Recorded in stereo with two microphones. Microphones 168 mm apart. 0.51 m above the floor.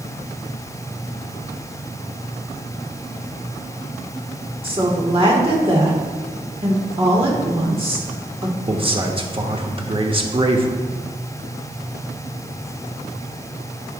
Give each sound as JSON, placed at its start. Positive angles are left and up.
{"t": 4.6, "sound": "a woman speaking", "side_deg": -35, "distance_m": 1.6}
{"t": 8.7, "sound": "a man speaking", "side_deg": -30, "distance_m": 1.0}